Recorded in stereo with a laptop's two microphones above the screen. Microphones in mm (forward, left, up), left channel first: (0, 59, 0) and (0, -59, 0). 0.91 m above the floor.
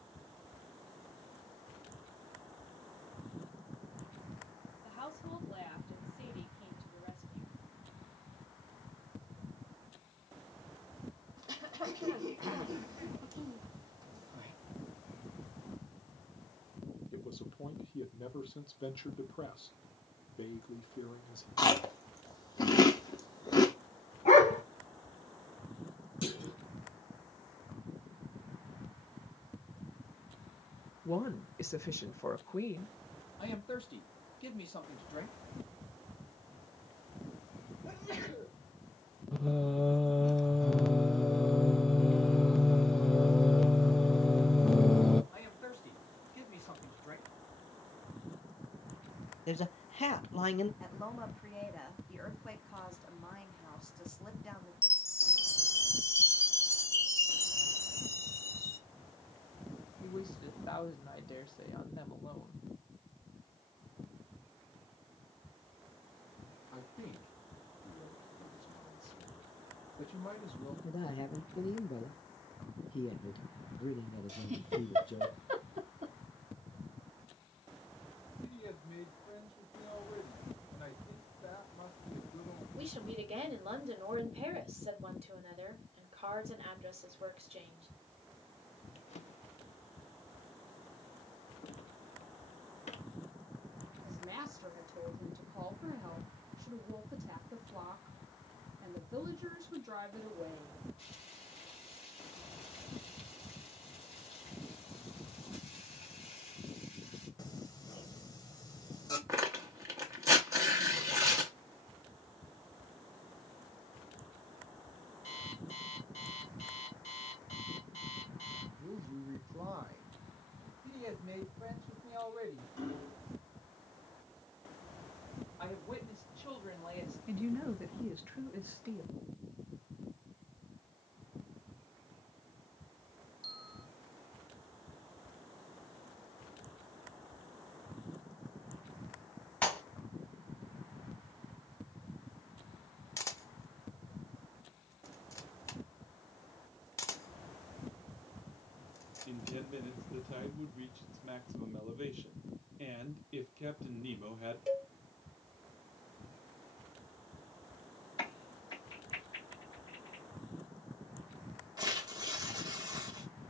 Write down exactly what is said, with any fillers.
The household laughed, and Sadie came to the rescue. It was a point he had never since ventured to press, vaguely fearing his hand. One is sufficient for a queen. I am thirsty. Give me something to drink. I am thirsty. Give me something to drink. There's a hat lying in... At Loma Prieta, the earthquake caused a mine house to slip down the... He wasted a thousand, I dare say, on them alone. I think, he wrote with his mind centered, that you might as well... And I haven't any umbrella, he added, grinning at his own foolish joke. Kitty has made friends with me already, and I think that must be a good omen. We shall meet again in London or in Paris, said one to another, and cards and addresses were exchanged. His master had told him to call for help should a wolf attack the flock, and the villagers would drive it away. Will you reply? Kitty has made friends with me already. I have witnessed children lay at... And you know that he is true as steel. In ten minutes, the tide would reach its maximum elevation, and if Captain Nemo had...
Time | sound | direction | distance
4.8 | a woman speaking | 55° left (ahead or behind) | 1.8 m
11.4 | throat clearing | 35° right (ahead or behind) | 0.9 m
17.1 | a man speaking | 50° left (ahead or behind) | 0.8 m
21.6 | chewing | 35° left (ahead or behind) | 0.6 m
24.2 | a dog barking | 75° left (ahead or behind) | 2.5 m
26.2 | a clunk | 45° left (ahead or behind) | 2 m
31.1 | a woman speaking | 25° left (ahead or behind) | 0.6 m
33.4 | a man speaking | 45° left (ahead or behind) | 1.2 m
37.9 | a sneeze | 30° left (ahead or behind) | 2.5 m
39.3 | singing | 5° left (ahead or behind) | 0.5 m
45.3 | a man speaking | 20° left (ahead or behind) | 2.5 m
49.5 | a man speaking | 70° left (ahead or behind) | 0.5 m
50.8 | a woman speaking | 5° left (ahead or behind) | 1.4 m
54.8 | a chime | 20° left (ahead or behind) | 0.6 m
60.0 | a woman speaking | 40° left (ahead or behind) | 0.7 m
66.7 | a man speaking | 30° left (ahead or behind) | 1.8 m
70.8 | a man speaking | 45° left (ahead or behind) | 0.7 m
74.3 | a giggle | 90° right | 1.1 m
78.4 | a man speaking | 50° left (ahead or behind) | 2.5 m
82.8 | a woman speaking | 60° right (ahead or behind) | 1.9 m
89.0 | a drawer | 70° left (ahead or behind) | 0.6 m
94.0 | a woman speaking | 30° right (ahead or behind) | 1.3 m
101.0 | frying | 55° left (ahead or behind) | 2.5 m
107.4 | singing | 30° left (ahead or behind) | 1.2 m
109.3 | tearing paper | 25° right (ahead or behind) | 0.9 m
115.2 | an alarm clock | 75° left (ahead or behind) | 2.5 m
118.7 | a man speaking | 30° right (ahead or behind) | 1.0 m
120.8 | a man speaking | 25° right (ahead or behind) | 1.4 m
122.8 | hammering | 30° left (ahead or behind) | 3.5 m
125.6 | a woman speaking | 25° left (ahead or behind) | 2.5 m
127.3 | a woman speaking | 15° right (ahead or behind) | 1.0 m
133.4 | a bell | 40° right (ahead or behind) | 0.7 m
139.6 | a pop | 10° left (ahead or behind) | 1.2 m
143.2 | a camera shutter | 25° left (ahead or behind) | 0.6 m
149.3 | a man speaking | 80° right | 1.2 m
154.7 | a cowbell | 5° right (ahead or behind) | 0.8 m
158.2 | a crack | 40° left (ahead or behind) | 3 m
161.8 | tearing paper | 35° right (ahead or behind) | 0.7 m